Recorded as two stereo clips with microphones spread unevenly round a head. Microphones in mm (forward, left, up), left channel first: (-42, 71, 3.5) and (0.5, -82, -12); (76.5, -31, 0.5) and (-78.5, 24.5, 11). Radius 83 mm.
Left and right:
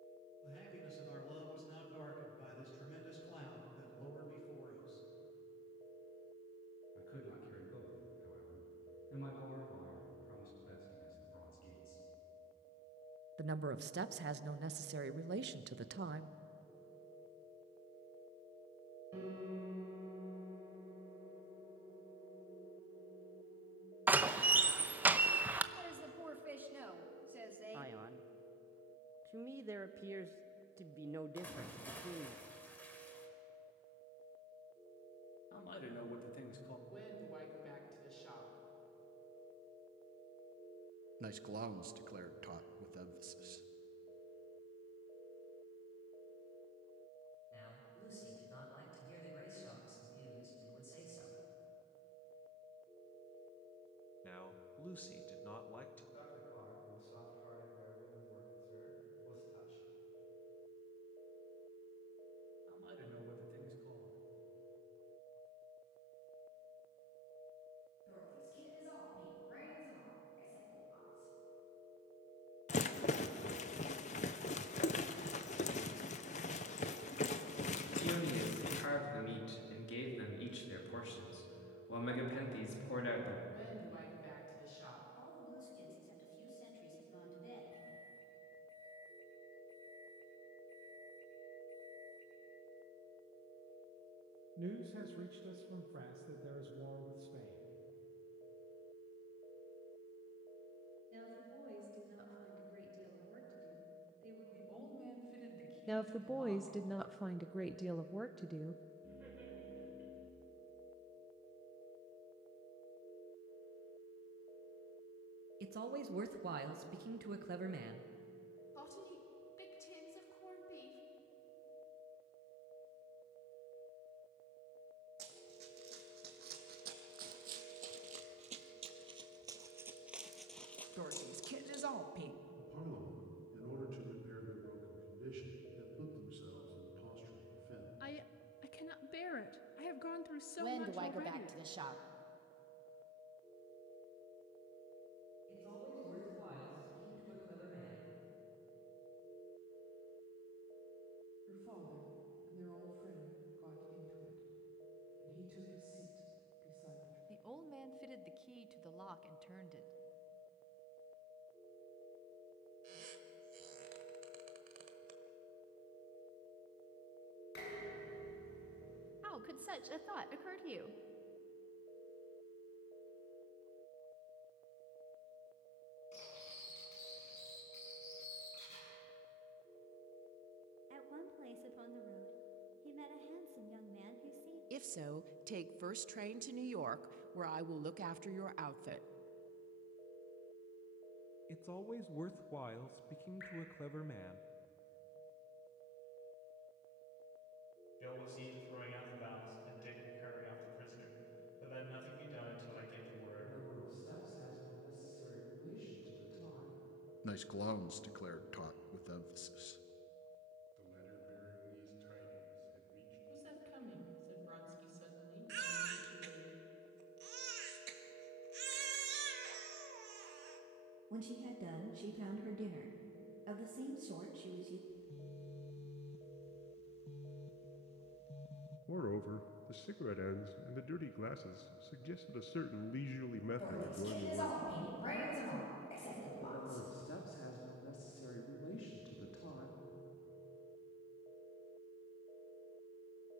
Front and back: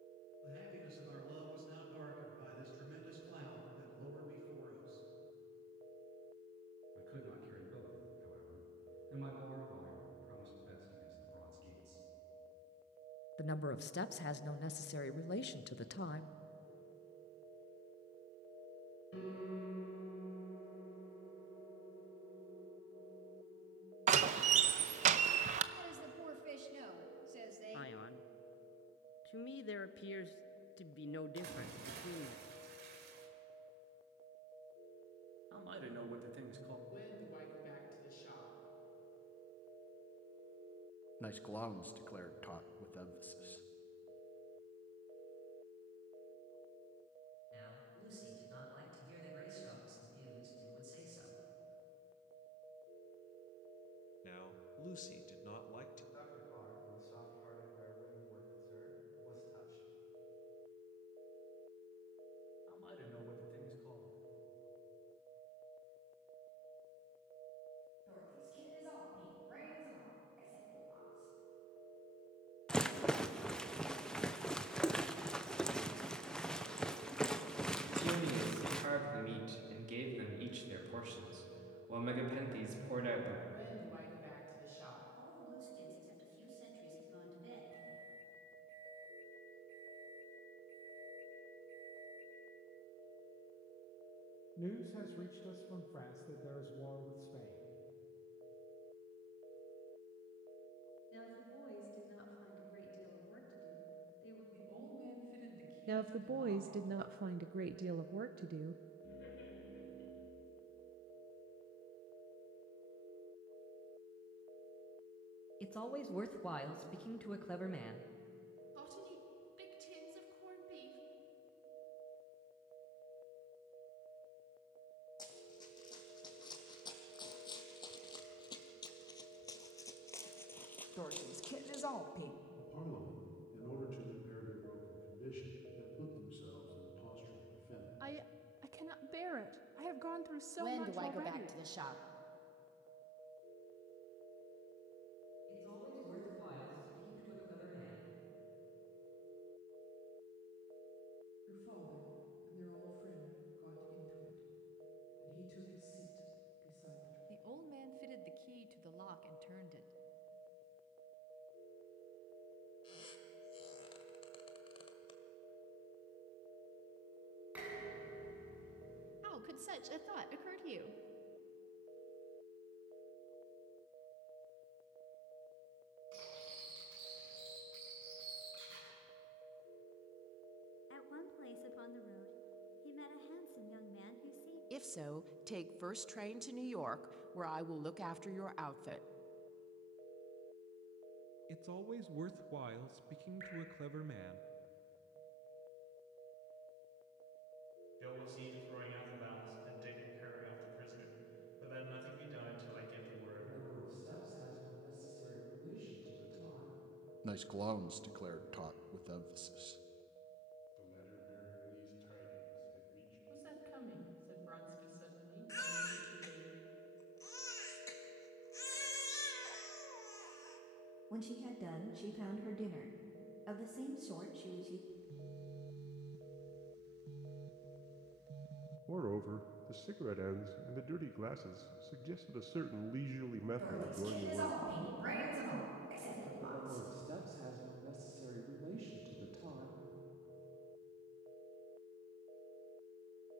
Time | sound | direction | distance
0.4 | a man speaking | 150° left | 4.5 m
7.0 | a man speaking | 135° left | 9.5 m
13.4 | a woman speaking | 45° right | 0.8 m
19.1 | a piano | straight ahead | 5.5 m
24.1 | a door slam | 155° right | 0.7 m
25.7 | a woman speaking | 155° right | 2.5 m
27.7 | a man speaking | straight ahead | 0.7 m
31.4 | a splash | straight behind | 2.5 m
35.5 | a man speaking | 140° left | 2 m
36.9 | a woman speaking | 20° left | 4 m
41.2 | a man speaking | 100° right | 1.1 m
47.5 | a man speaking | 170° left | 6.5 m
54.2 | a man speaking | 25° left | 1.3 m
56.1 | a man speaking | 50° left | 6 m
62.7 | a man speaking | 105° right | 5 m
68.1 | a woman speaking | 75° left | 8.5 m
72.7 | a rattle | 60° left | 0.7 m
77.9 | a man speaking | 115° left | 3 m
83.5 | a woman speaking | 85° left | 7.5 m
85.2 | a woman speaking | 140° left | 10 m
87.7 | a microwave | 165° left | 8.5 m
94.6 | a man speaking | 90° right | 1.5 m
101.1 | a woman speaking | 30° right | 4 m
104.5 | a woman speaking | 170° right | 5 m
105.9 | a woman speaking | 165° right | 0.5 m
109.0 | laughter | 5° left | 4.5 m
115.6 | a man speaking | 105° right | 0.9 m
118.8 | a woman speaking | 175° left | 3.5 m
125.2 | running footsteps | 85° right | 3 m
131.0 | a woman speaking | 95° right | 1.3 m
132.6 | a man speaking | 70° right | 3 m
138.0 | a woman speaking | 90° left | 0.6 m
140.6 | a woman speaking | 135° right | 1.5 m
145.5 | a man speaking | 5° left | 7.5 m
151.5 | a woman speaking | 10° left | 2.5 m
157.3 | a woman speaking | 160° right | 1.0 m
162.8 | a squeak | 70° right | 1.4 m
167.6 | dishes clattering | 80° left | 8 m
169.2 | a woman speaking | 155° right | 1.1 m
176.1 | cutlery clinking | 150° left | 8 m
180.9 | a woman speaking | 25° right | 1.0 m
184.7 | a woman speaking | 110° right | 0.5 m
191.5 | a man speaking | 175° right | 0.5 m
193.4 | dripping | 115° left | 5.5 m
198.0 | a man speaking | 145° left | 7.5 m
203.4 | a woman speaking | 120° left | 7.5 m
207.2 | a man speaking | 100° left | 0.8 m
210.8 | a man speaking | 85° right | 5 m
213.3 | a woman speaking | 120° right | 5 m
215.5 | a baby crying | 90° right | 1.8 m
221.1 | a woman speaking | 115° right | 1.6 m
224.9 | a phone buzzing | 150° left | 0.9 m
228.9 | a man speaking | 90° left | 0.6 m
233.6 | a woman speaking | 155° left | 9 m
236.4 | a woman speaking | 105° left | 2 m